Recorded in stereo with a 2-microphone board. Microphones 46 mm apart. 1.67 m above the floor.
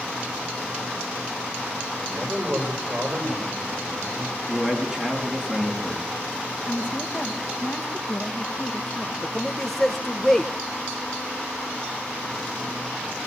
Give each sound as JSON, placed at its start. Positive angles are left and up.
{"t": 2.0, "sound": "a man speaking", "side_deg": -40, "distance_m": 7.0}
{"t": 4.5, "sound": "a man speaking", "side_deg": -15, "distance_m": 4.0}
{"t": 6.7, "sound": "a woman speaking", "side_deg": 25, "distance_m": 2.0}
{"t": 9.2, "sound": "a man speaking", "side_deg": 10, "distance_m": 1.4}